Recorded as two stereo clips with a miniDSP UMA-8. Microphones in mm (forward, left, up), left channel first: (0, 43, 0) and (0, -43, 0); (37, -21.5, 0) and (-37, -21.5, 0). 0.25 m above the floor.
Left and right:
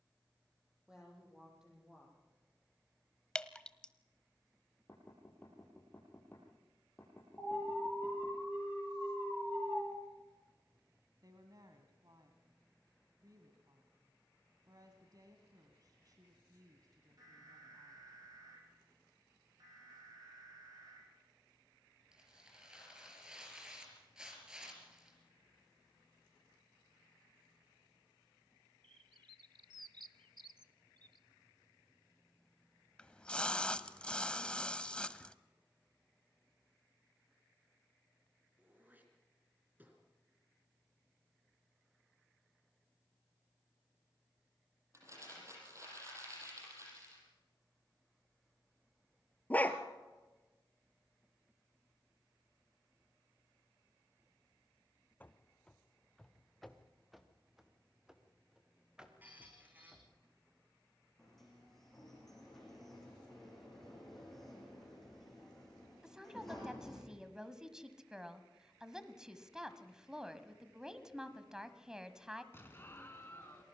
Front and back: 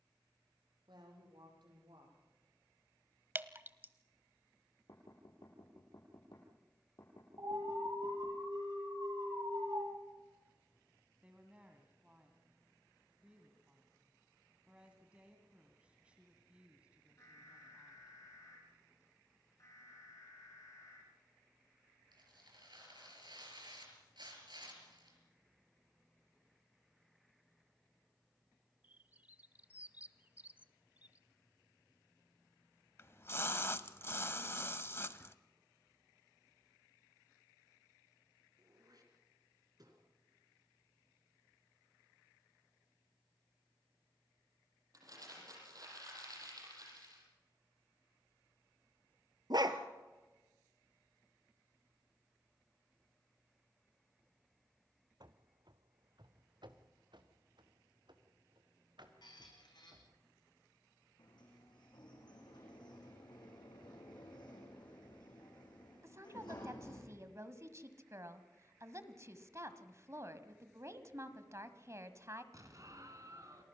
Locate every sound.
0.9 s a woman speaking: 170° right, 8 m
3.4 s dripping: 160° left, 0.8 m
4.9 s knocking: 20° left, 5 m
7.4 s an alarm: 160° right, 10 m
11.2 s a woman speaking: 110° right, 1.8 m
17.2 s an alarm: 45° right, 7.5 m
22.1 s tearing paper: 170° right, 5.5 m
28.8 s a bird: 110° right, 0.6 m
33.0 s a splash: 20° left, 0.7 m
38.6 s throat clearing: 155° right, 4 m
44.9 s crumpling: 145° right, 8 m
49.5 s a dog barking: 160° left, 1.5 m
55.2 s running footsteps: 160° left, 1.2 m; by 60.2 s 170° right, 4 m
59.2 s a squeak: 20° right, 3.5 m
61.2 s a sliding door: 5° left, 9.5 m
66.0 s a woman speaking: 170° right, 1.4 m
72.5 s an explosion: 150° left, 3 m